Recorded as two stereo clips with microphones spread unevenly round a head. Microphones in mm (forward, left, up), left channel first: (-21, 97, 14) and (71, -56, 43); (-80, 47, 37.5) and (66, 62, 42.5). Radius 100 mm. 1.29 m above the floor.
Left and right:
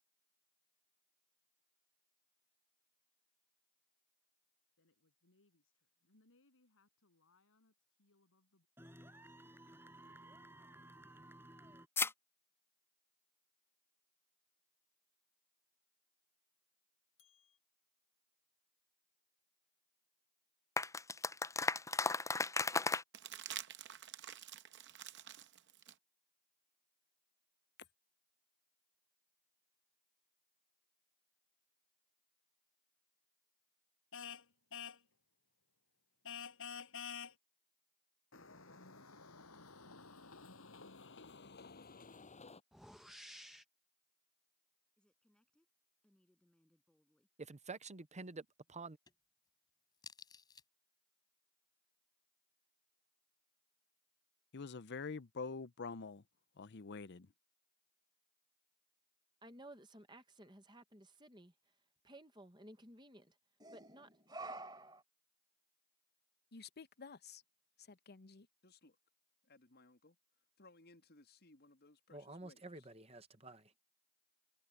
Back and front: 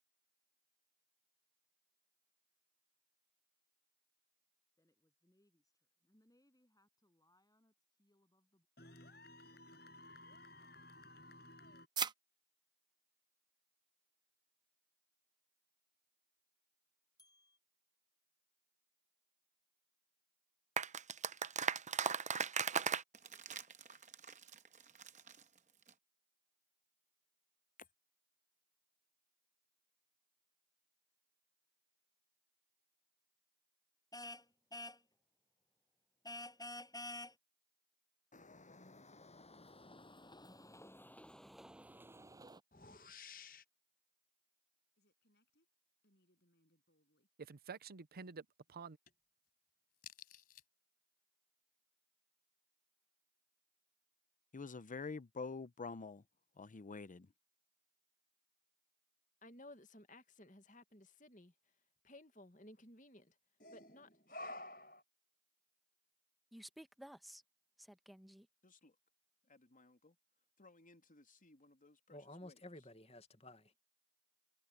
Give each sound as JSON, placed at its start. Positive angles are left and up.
{"t": 4.8, "sound": "a woman speaking", "azimuth_deg": 115}
{"t": 8.8, "sound": "a clap", "azimuth_deg": -140}
{"t": 12.0, "sound": "a thud", "azimuth_deg": 40}
{"t": 17.2, "sound": "a bell", "azimuth_deg": 120}
{"t": 20.8, "sound": "a clap", "azimuth_deg": 50}
{"t": 23.1, "sound": "crumpling", "azimuth_deg": -50}
{"t": 27.8, "sound": "breaking glass", "azimuth_deg": 160}
{"t": 34.1, "sound": "a car horn", "azimuth_deg": 120}
{"t": 38.3, "sound": "footsteps", "azimuth_deg": 150}
{"t": 42.7, "sound": "a whoosh", "azimuth_deg": -140}
{"t": 45.0, "sound": "a woman speaking", "azimuth_deg": -155}
{"t": 47.4, "sound": "a man speaking", "azimuth_deg": -5}
{"t": 49.1, "sound": "a crack", "azimuth_deg": -165}
{"t": 54.5, "sound": "a man speaking", "azimuth_deg": 150}
{"t": 59.4, "sound": "a woman speaking", "azimuth_deg": -130}
{"t": 63.6, "sound": "a shout", "azimuth_deg": -130}
{"t": 66.5, "sound": "a woman speaking", "azimuth_deg": 95}
{"t": 68.6, "sound": "a man speaking", "azimuth_deg": 155}
{"t": 72.1, "sound": "a man speaking", "azimuth_deg": -120}